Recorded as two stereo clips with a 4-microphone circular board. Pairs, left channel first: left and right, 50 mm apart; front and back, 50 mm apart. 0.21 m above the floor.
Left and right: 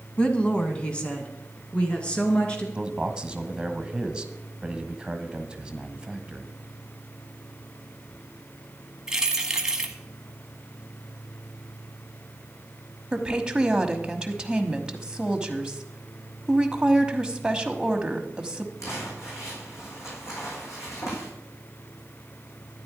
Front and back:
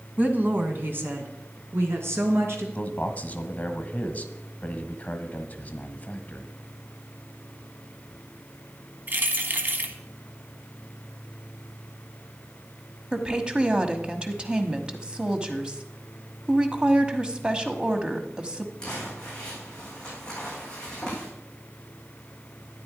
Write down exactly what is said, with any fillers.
Good Lord, he said, we have so much to... Those boxes over there were his, ready to be carted out to his manufacturer. For patriotic entertainment of soldiers who required her special order of support.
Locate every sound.
0.2 s a woman speaking: 150° left, 1.5 m; by 2.6 s 160° left, 3 m
2.8 s a man speaking: 25° right, 1.3 m
9.1 s keys jangling: 165° right, 1.4 m
13.1 s a woman speaking: 145° right, 1.2 m
18.8 s crumpling: 75° left, 5 m